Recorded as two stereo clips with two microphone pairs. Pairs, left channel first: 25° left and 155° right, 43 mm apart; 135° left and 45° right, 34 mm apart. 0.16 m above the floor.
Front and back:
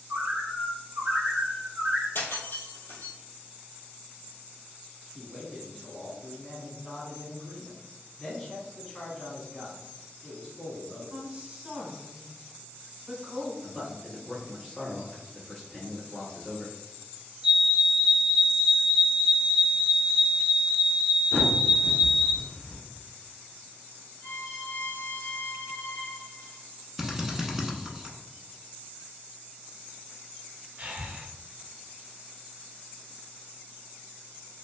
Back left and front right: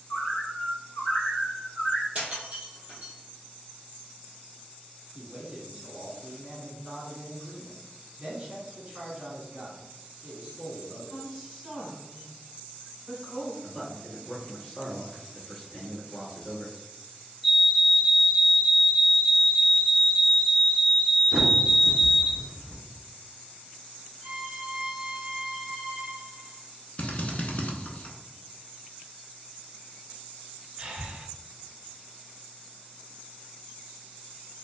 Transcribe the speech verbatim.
He waited until all three men had nodded in agreement, then checked the charge on his gun. It was fully loaded. I'm sorry. The code button isn't worth much sorrow after the first bang of the floss is over.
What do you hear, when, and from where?
0.1 s a bird: 175° left, 0.6 m
2.1 s breaking glass: 5° left, 1.6 m
5.2 s a man speaking: 45° right, 1.2 m
11.1 s a woman speaking: 150° right, 1.1 m
13.6 s a man speaking: 85° left, 1.3 m
17.4 s a fire alarm: 150° right, 2.0 m
21.3 s a bird: 55° left, 0.7 m
24.2 s a violin: 45° left, 1.0 m
27.0 s a drill: 130° left, 0.6 m
30.8 s breathing: 100° right, 0.8 m